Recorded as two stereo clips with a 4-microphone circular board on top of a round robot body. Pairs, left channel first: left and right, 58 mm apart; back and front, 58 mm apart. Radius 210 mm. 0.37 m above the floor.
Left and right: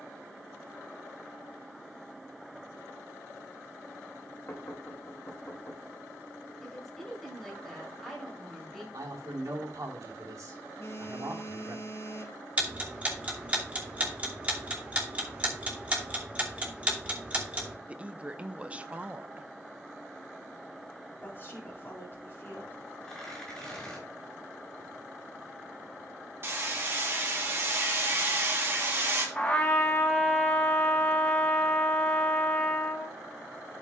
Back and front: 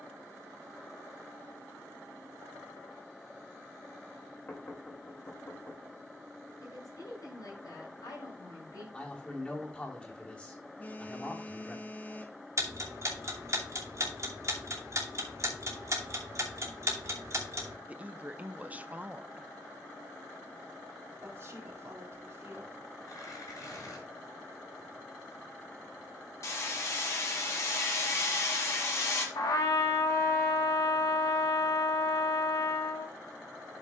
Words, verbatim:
anything like that, I don't want to be. I offer no apology for this. I am off to the present. The eager English followed. Bathsheba followed to the field.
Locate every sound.
4.5 s knocking: 130° left, 2 m
6.6 s a woman speaking: straight behind, 6 m
8.9 s a man speaking: 110° right, 3.5 m
10.8 s a phone buzzing: 125° left, 1.4 m
12.6 s ticking: 25° right, 2.5 m
17.9 s a woman speaking: 40° right, 1.0 m
21.2 s a woman speaking: 45° left, 2.5 m
23.0 s tearing paper: 170° left, 5.5 m
26.4 s hammering: 140° right, 1.7 m
29.4 s a trumpet: 160° left, 0.8 m